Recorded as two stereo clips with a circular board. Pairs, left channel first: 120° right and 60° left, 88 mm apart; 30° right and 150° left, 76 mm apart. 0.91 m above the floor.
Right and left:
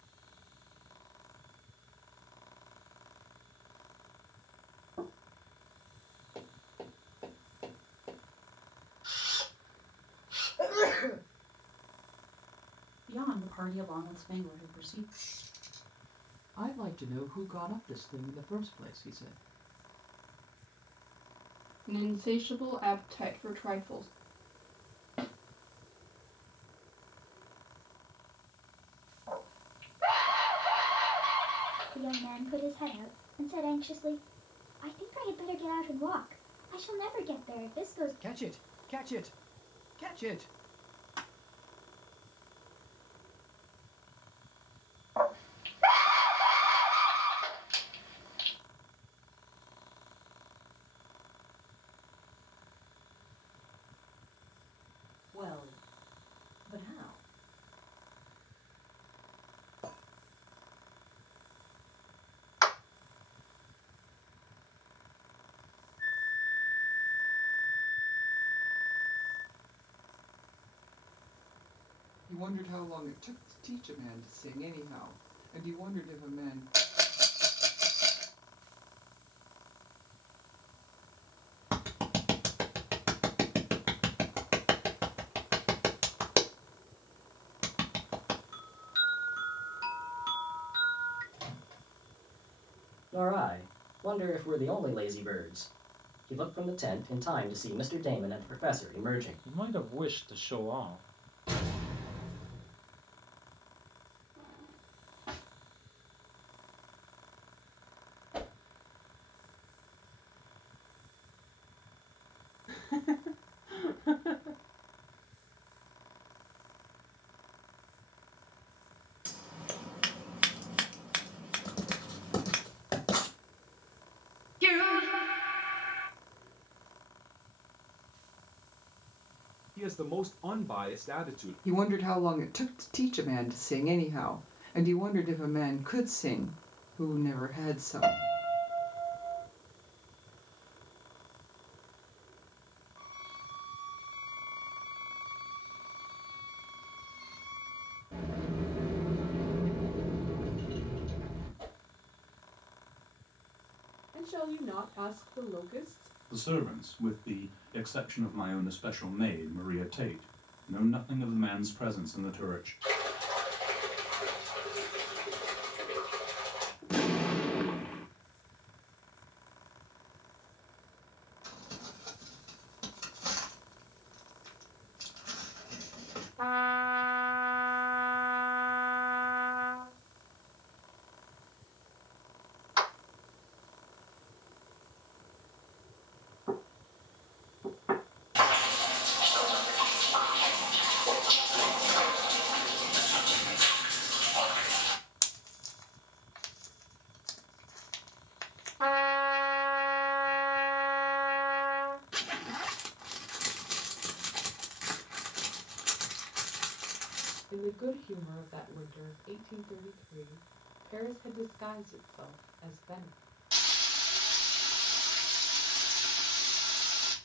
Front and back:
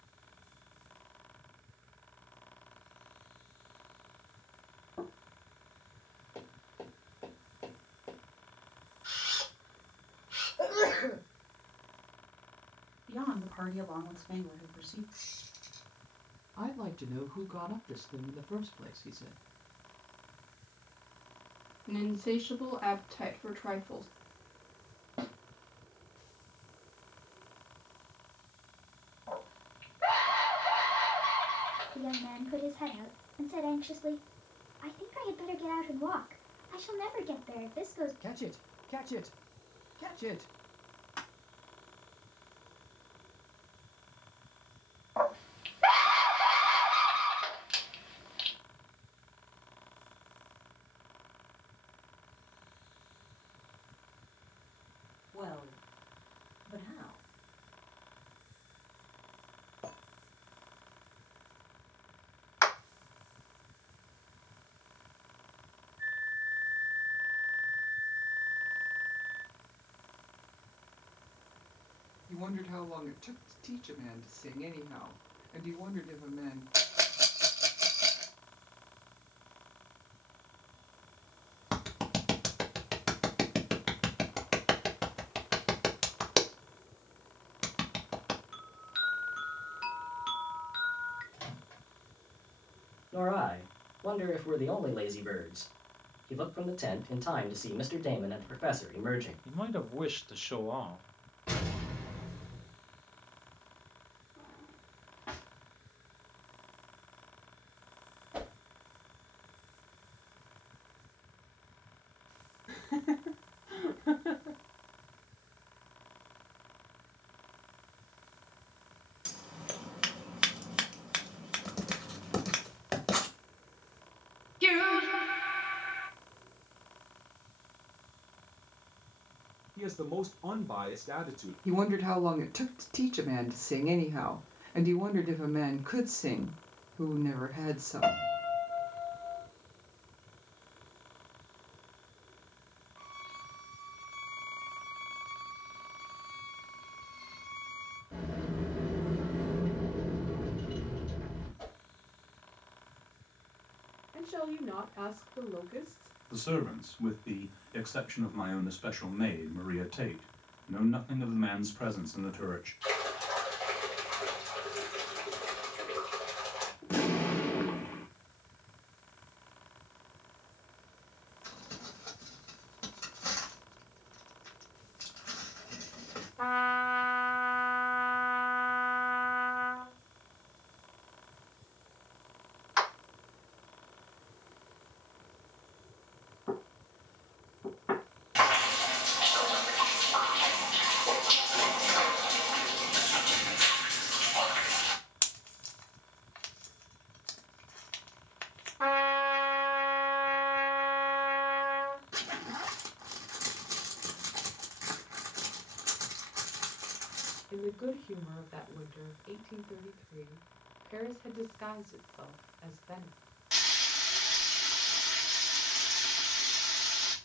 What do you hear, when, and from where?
5.0 s knocking: 50° left, 1.5 m
6.3 s tapping: 20° left, 1.2 m
9.0 s a camera shutter: 35° left, 1.6 m
10.6 s a sneeze: 65° right, 0.9 m
13.1 s a woman speaking: 60° left, 1.8 m
15.1 s a squeak: 5° left, 1.0 m
16.6 s a woman speaking: 90° left, 1.2 m
21.9 s a woman speaking: 55° left, 1.2 m
25.2 s a snare drum: 140° left, 0.7 m
29.3 s a scream: 25° left, 1.7 m
31.9 s a woman speaking: 80° left, 1.4 m
38.2 s a man speaking: 35° right, 0.6 m
41.2 s crushing: 40° left, 1.5 m
45.2 s a scream: 80° left, 0.7 m
55.3 s a woman speaking: 30° left, 2 m
59.8 s a clink: 95° left, 0.7 m
62.6 s a clap: 75° right, 1.0 m
66.0 s a flute: 160° right, 0.7 m
72.3 s a woman speaking: 50° left, 1.3 m
76.7 s a rattle: 110° left, 0.5 m
81.7 s a clap: 55° left, 0.6 m
88.5 s a chime: 75° left, 0.7 m
91.3 s a microwave: 35° left, 1.2 m
93.1 s a man speaking: 55° left, 1.8 m
99.5 s a man speaking: 65° left, 0.5 m
101.5 s an explosion: 40° left, 1.8 m
104.4 s a drawer: 35° left, 1.0 m
108.3 s a whoosh: 105° left, 0.6 m
112.7 s laughter: 75° right, 0.6 m
119.2 s scissors: 100° left, 0.7 m
121.7 s writing: 115° right, 0.7 m
124.6 s singing: 35° left, 1.0 m
129.8 s a man speaking: 125° left, 0.6 m
131.7 s a woman speaking: 170° right, 0.6 m
138.0 s a piano: 35° left, 1.7 m
143.0 s a violin: 55° left, 1.2 m
148.1 s a sliding door: 75° left, 1.9 m
151.6 s a whoosh: 55° left, 1.7 m
154.1 s a woman speaking: 80° left, 1.2 m
156.3 s a man speaking: 50° left, 1.9 m
162.8 s a splash: 70° left, 1.5 m
166.8 s an explosion: 60° right, 0.5 m
171.4 s crumpling: 25° left, 1.5 m
176.4 s a trumpet: 65° left, 1.4 m
182.8 s a clap: 70° left, 2 m
186.5 s knocking: 15° left, 1.5 m
188.3 s dripping: 70° left, 1.8 m
195.2 s a pop: 90° right, 0.6 m
198.8 s a trumpet: 95° left, 1.2 m
202.1 s a zipper: 145° left, 0.6 m
207.5 s a woman speaking: 70° left, 1.3 m
213.5 s frying: 65° left, 1.2 m